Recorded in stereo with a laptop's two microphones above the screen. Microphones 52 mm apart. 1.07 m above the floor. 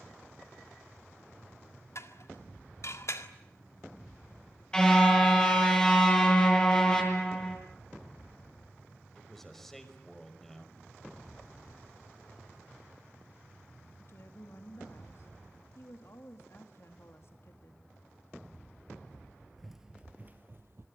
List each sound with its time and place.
1.9 s dishes clattering: 65° left (ahead or behind), 1.9 m
4.7 s a car horn: 15° left (ahead or behind), 9.5 m
9.2 s a man speaking: 5° left (ahead or behind), 5.5 m
14.0 s a woman speaking: 55° left (ahead or behind), 2 m
19.6 s running footsteps: 5° left (ahead or behind), 1.1 m; by 20.9 s 50° right (ahead or behind), 1.6 m